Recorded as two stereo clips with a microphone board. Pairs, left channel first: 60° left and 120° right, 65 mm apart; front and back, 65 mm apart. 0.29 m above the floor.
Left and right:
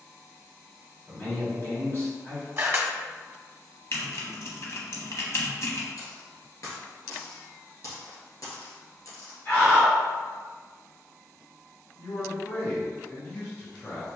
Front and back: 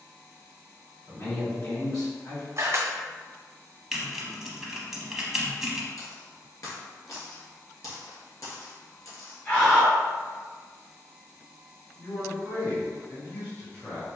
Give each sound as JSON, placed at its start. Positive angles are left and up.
{"t": 1.1, "sound": "a man speaking", "azimuth_deg": 15, "distance_m": 1.8}
{"t": 2.6, "sound": "a camera shutter", "azimuth_deg": -175, "distance_m": 1.3}
{"t": 3.9, "sound": "typing on a keyboard", "azimuth_deg": 95, "distance_m": 0.8}
{"t": 6.0, "sound": "a dropped coin", "azimuth_deg": 30, "distance_m": 1.8}
{"t": 9.4, "sound": "a scream", "azimuth_deg": 45, "distance_m": 1.4}
{"t": 12.0, "sound": "a man speaking", "azimuth_deg": 30, "distance_m": 1.3}